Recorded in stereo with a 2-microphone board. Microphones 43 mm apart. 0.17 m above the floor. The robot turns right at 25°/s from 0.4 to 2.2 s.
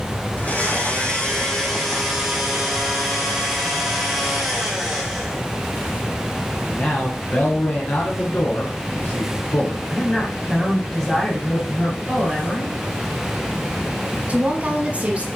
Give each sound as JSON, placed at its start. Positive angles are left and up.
{"t": 0.4, "sound": "a blender", "azimuth_deg": 140, "distance_m": 2.0}
{"t": 6.7, "sound": "a man speaking", "side_deg": 55, "distance_m": 2.0}
{"t": 9.9, "sound": "a woman speaking", "side_deg": 10, "distance_m": 3.0}
{"t": 14.3, "sound": "a woman speaking", "side_deg": -30, "distance_m": 1.2}